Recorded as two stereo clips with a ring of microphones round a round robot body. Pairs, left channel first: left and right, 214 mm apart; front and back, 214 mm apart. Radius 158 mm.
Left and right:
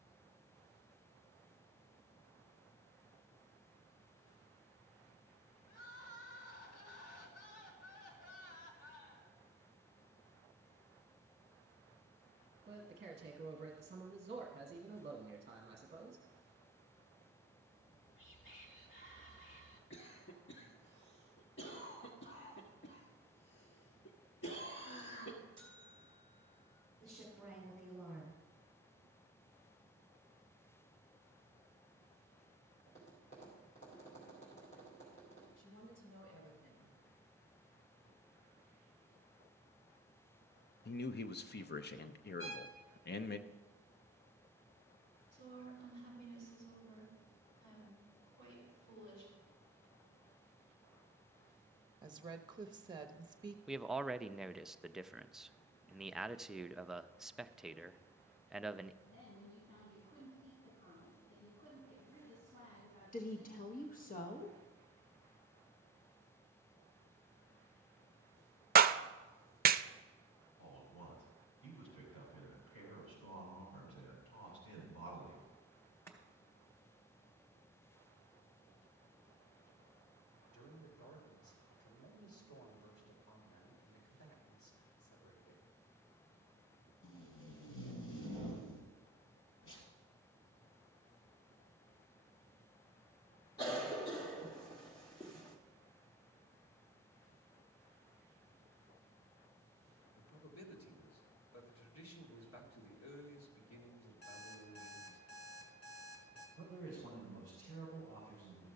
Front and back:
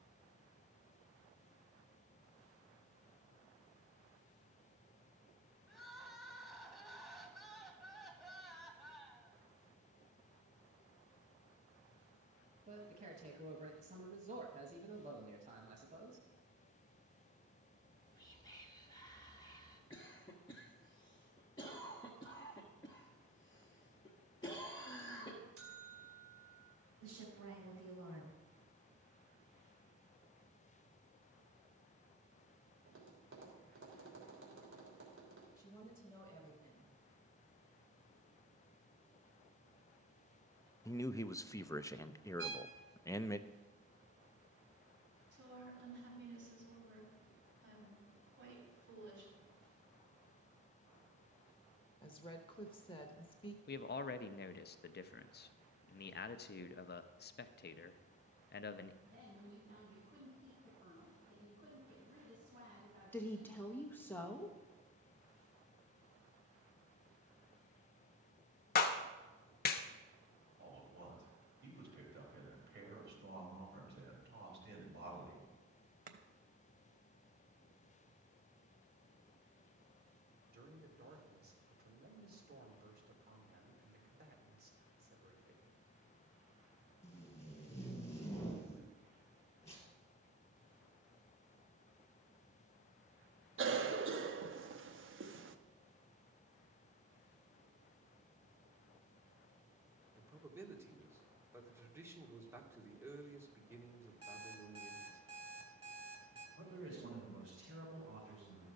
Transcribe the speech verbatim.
But the caretaker over at the summer resort has even a lonelier time, I suppose. The ship rang with the alarm. She wanted to know everything. He knew he was feverish and irritable, and ma- So our unhappiness is over. I'm quite foolish. As Redcliffe said, speak. We have already noticed the difference in the attitude of a spectator and of an... Then when you found you couldn't beat the Colonel, that you couldn't get rid of swag without... Did he tell you so? All at once, he was picked up in a pair of strong arms and tossed in bodily. During the darkness, a tremendous storm burst upon them, and the combatants separated. The probability is that the tradition goes back to the earliest beginnings of Babylonian history. Butler is one of the most terrible authors in the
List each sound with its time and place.
5.7 s crying: 90° left, 2.5 m
12.7 s a man speaking: 140° right, 1.1 m
17.8 s whispering: 70° left, 2.5 m
19.9 s a cough: 70° left, 1.5 m
25.6 s a buzzer: 165° left, 2.5 m
27.0 s a woman speaking: straight behind, 3 m
32.9 s tapping: 155° left, 3 m
35.6 s a woman speaking: 75° left, 4 m
40.9 s a man speaking: 75° left, 0.6 m
42.4 s a violin: 160° left, 2.5 m
45.3 s a woman speaking: 150° left, 5.5 m
52.0 s a woman speaking: 40° right, 0.9 m
53.7 s a man speaking: 5° right, 0.5 m
59.0 s a woman speaking: 125° left, 5.5 m
63.1 s a woman speaking: 75° left, 1.1 m
68.8 s a clap: 45° right, 0.6 m
70.6 s a man speaking: 145° left, 5 m
76.1 s chopping: 165° left, 0.7 m
80.5 s a man speaking: 140° left, 3 m
87.0 s tape being pulled: 75° left, 3.5 m
93.6 s a cough: 160° left, 1.1 m
100.2 s a man speaking: 100° left, 1.9 m
104.2 s an alarm clock: 115° left, 2.5 m
106.6 s a man speaking: 150° left, 3.5 m